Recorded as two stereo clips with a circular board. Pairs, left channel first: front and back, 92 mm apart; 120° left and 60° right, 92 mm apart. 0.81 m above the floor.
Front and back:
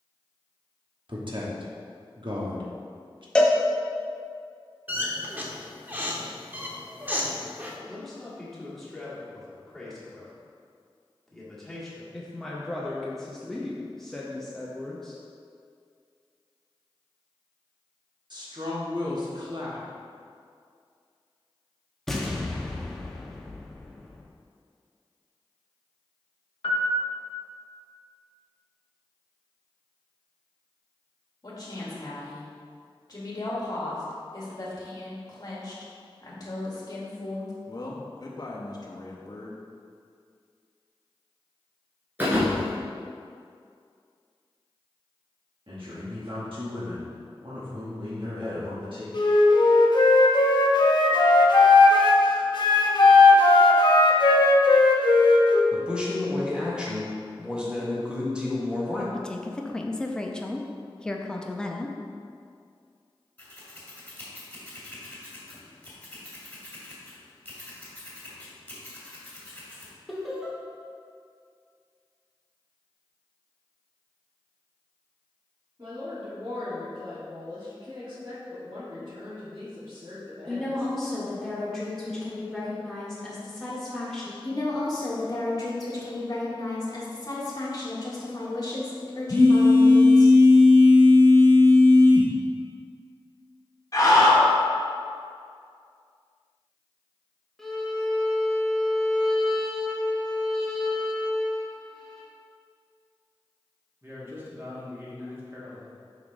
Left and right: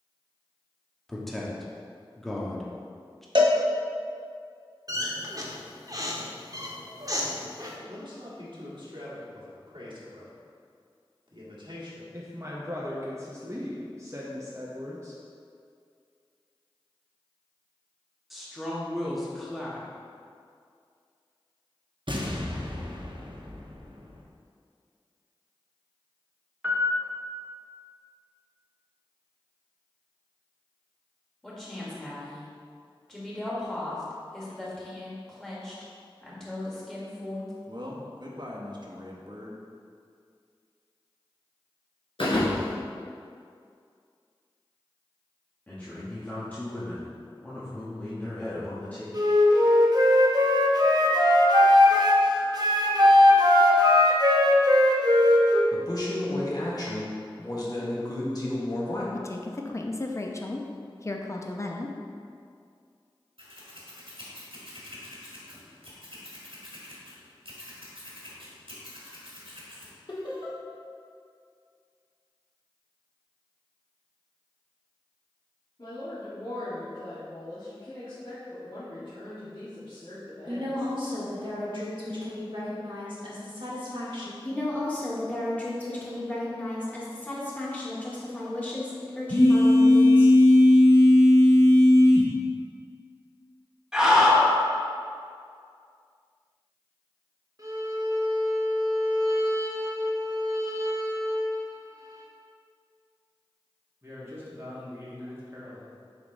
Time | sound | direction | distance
1.1 | a man speaking | 150° right | 1.1 m
3.4 | a cowbell | 80° right | 0.7 m
4.9 | a squeak | 110° right | 0.7 m
7.9 | a man speaking | 85° right | 1.8 m
12.1 | a woman speaking | 85° right | 0.7 m
18.3 | a woman speaking | 150° right | 1.4 m
22.1 | an explosion | 85° right | 0.7 m
26.6 | a piano | 15° left | 1.0 m
31.4 | a woman speaking | 35° left | 1.6 m
37.7 | a man speaking | 35° right | 0.8 m
42.2 | a thud | 110° left | 1.9 m
45.7 | a man speaking | 170° right | 1.2 m
49.1 | a flute | 25° right | 0.7 m
55.7 | a man speaking | 105° left | 1.4 m
59.1 | a woman speaking | 80° left | 0.6 m
63.4 | scissors | 70° right | 1.6 m
70.1 | laughter | 95° left | 2.5 m
75.8 | a woman speaking | 140° left | 2.0 m
80.5 | a woman speaking | 85° right | 2.0 m
84.4 | a woman speaking | 45° left | 1.6 m
89.3 | a phone buzzing | 65° left | 0.9 m
93.9 | a scream | 20° left | 1.3 m
97.6 | a violin | 80° right | 0.8 m
104.0 | a man speaking | 120° right | 1.8 m